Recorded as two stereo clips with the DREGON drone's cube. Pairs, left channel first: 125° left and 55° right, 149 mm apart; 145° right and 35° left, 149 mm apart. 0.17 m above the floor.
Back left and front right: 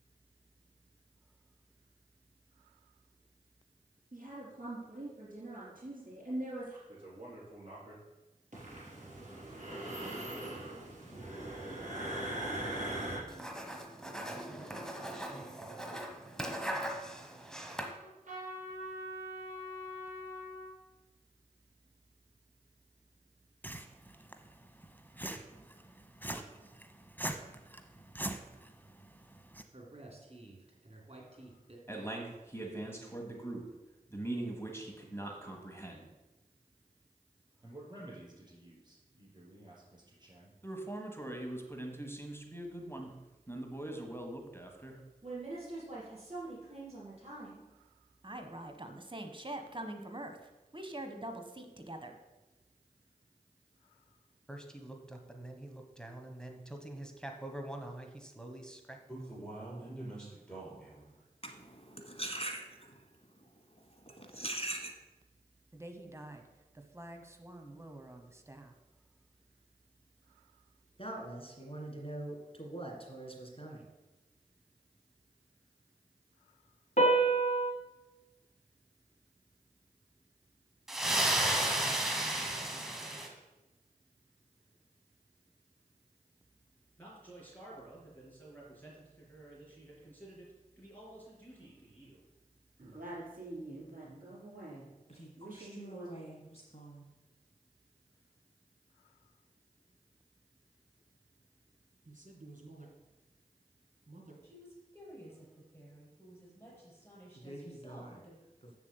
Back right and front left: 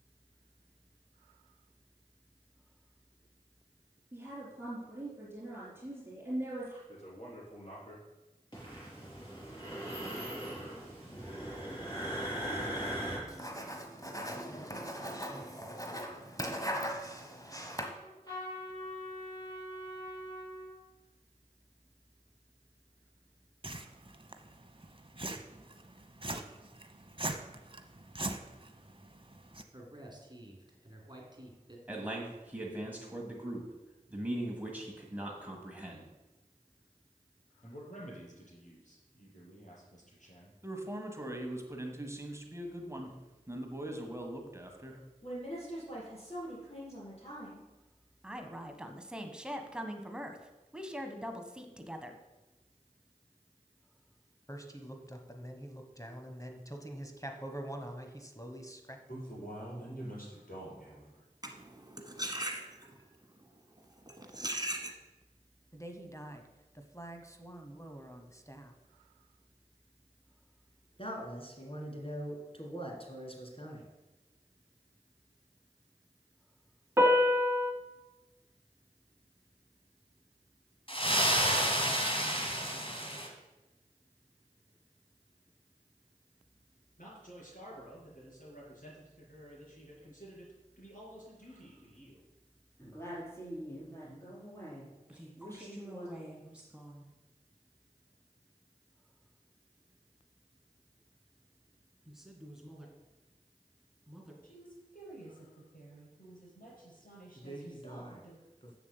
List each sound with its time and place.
4.1 s a woman speaking: 40° right, 3.5 m
6.9 s a man speaking: 100° right, 5.5 m
8.5 s breathing: 90° right, 5.5 m
13.3 s writing: 155° right, 1.2 m
18.0 s a trumpet: 85° right, 5.5 m
23.6 s a whoosh: 55° left, 0.8 m
29.7 s a man speaking: 20° right, 2.5 m
31.9 s a man speaking: 90° left, 1.7 m
37.6 s a man speaking: 115° right, 4.5 m
40.6 s a man speaking: 75° left, 1.4 m
45.2 s a woman speaking: 100° right, 5.5 m
48.2 s a woman speaking: 45° right, 1.1 m
54.5 s a man speaking: 160° right, 1.2 m
59.1 s a man speaking: 150° right, 6 m
61.4 s cutlery clinking: 90° left, 1.1 m
65.7 s a woman speaking: 105° right, 1.1 m
71.0 s a man speaking: 170° left, 2.5 m
77.0 s a piano: 105° left, 1.3 m
80.9 s a splash: 145° right, 1.7 m
87.0 s a man speaking: 160° right, 4.5 m
92.8 s a woman speaking: 75° right, 4.5 m
95.1 s a woman speaking: 115° left, 1.5 m
102.0 s a man speaking: 55° right, 2.5 m
104.4 s a woman speaking: 160° right, 5.5 m
107.3 s a woman speaking: 165° left, 2.5 m